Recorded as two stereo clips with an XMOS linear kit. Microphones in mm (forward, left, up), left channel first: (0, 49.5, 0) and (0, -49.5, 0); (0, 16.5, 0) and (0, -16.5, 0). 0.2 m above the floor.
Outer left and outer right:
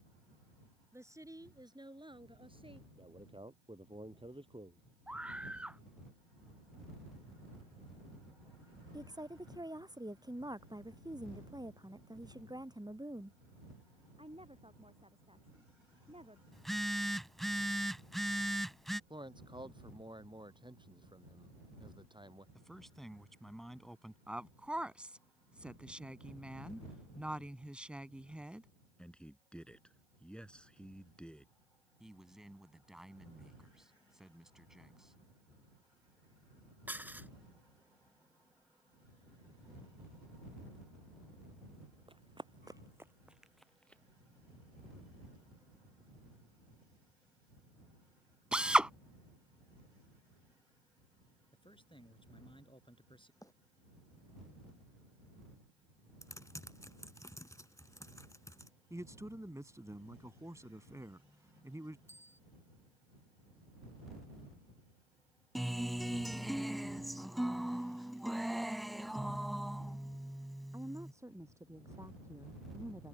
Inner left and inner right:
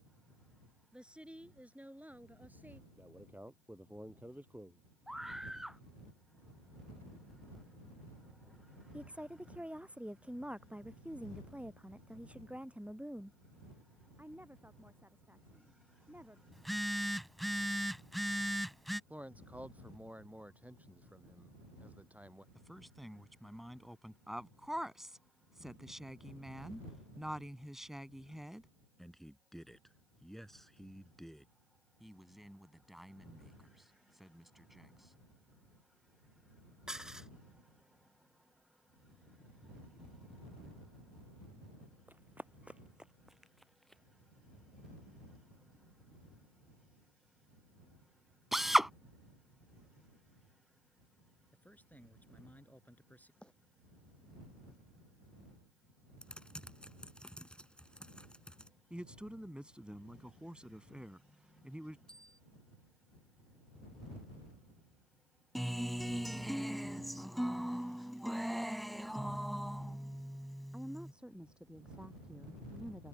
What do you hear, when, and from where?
0.9 s a woman speaking: 25° right (ahead or behind); by 2.9 s 70° right (ahead or behind)
3.0 s a man speaking: 65° right (ahead or behind)
5.1 s a scream: 10° right (ahead or behind)
8.9 s a woman speaking: 40° right (ahead or behind)
14.2 s a woman speaking: 75° right (ahead or behind)
16.5 s a phone buzzing: centre (ahead or behind)
19.1 s a man speaking: 50° right (ahead or behind)
22.6 s a man speaking: 5° left (ahead or behind)
24.3 s a woman speaking: 10° right (ahead or behind)
29.0 s a man speaking: 10° left (ahead or behind)
32.0 s a man speaking: 5° right (ahead or behind)
36.9 s dishes clattering: 20° right (ahead or behind)
42.1 s running footsteps: 70° right (ahead or behind); by 44.0 s 15° left (ahead or behind)
48.5 s a drill: 10° right (ahead or behind)
51.5 s a man speaking: 60° left (ahead or behind)
53.4 s a bird: 35° left (ahead or behind)
56.2 s typing on a keyboard: 35° left (ahead or behind)
58.9 s a man speaking: 30° right (ahead or behind)
62.1 s a bell: 25° left (ahead or behind)
65.5 s a guitar: centre (ahead or behind)
70.7 s a woman speaking: 30° right (ahead or behind)